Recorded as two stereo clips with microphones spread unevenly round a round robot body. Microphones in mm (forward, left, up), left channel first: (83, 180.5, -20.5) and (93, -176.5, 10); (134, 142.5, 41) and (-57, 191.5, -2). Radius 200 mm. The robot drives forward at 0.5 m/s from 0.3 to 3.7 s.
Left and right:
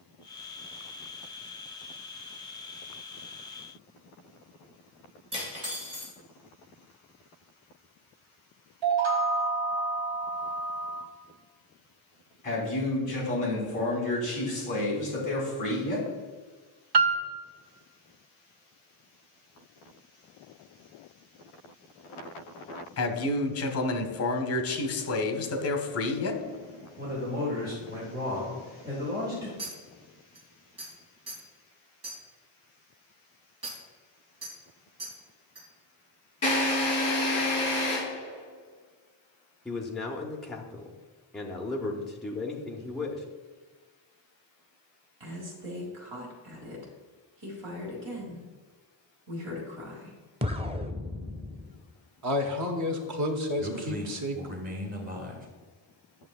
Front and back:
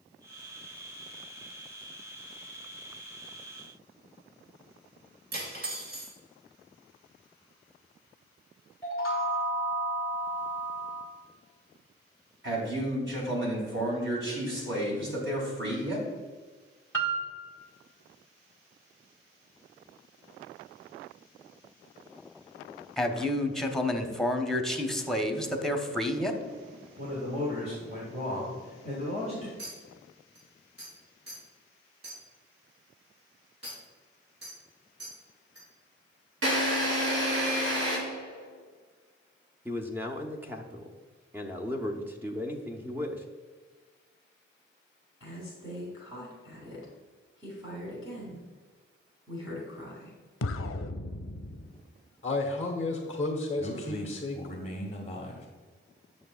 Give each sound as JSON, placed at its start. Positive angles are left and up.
{"t": 5.3, "sound": "cutlery clinking", "azimuth_deg": -165, "distance_m": 1.1}
{"t": 8.8, "sound": "a chime", "azimuth_deg": -90, "distance_m": 2.0}
{"t": 12.4, "sound": "a man speaking", "azimuth_deg": 160, "distance_m": 3.5}
{"t": 16.9, "sound": "a piano", "azimuth_deg": -105, "distance_m": 1.6}
{"t": 23.0, "sound": "a man speaking", "azimuth_deg": 85, "distance_m": 1.1}
{"t": 27.0, "sound": "a man speaking", "azimuth_deg": -155, "distance_m": 1.6}
{"t": 29.6, "sound": "a clink", "azimuth_deg": -145, "distance_m": 3.0}
{"t": 36.4, "sound": "a drill", "azimuth_deg": 165, "distance_m": 3.5}
{"t": 39.6, "sound": "a man speaking", "azimuth_deg": 165, "distance_m": 0.7}
{"t": 45.2, "sound": "a woman speaking", "azimuth_deg": -120, "distance_m": 3.0}
{"t": 50.4, "sound": "an explosion", "azimuth_deg": -10, "distance_m": 0.7}
{"t": 52.2, "sound": "a man speaking", "azimuth_deg": -80, "distance_m": 1.1}
{"t": 53.6, "sound": "a man speaking", "azimuth_deg": -50, "distance_m": 1.4}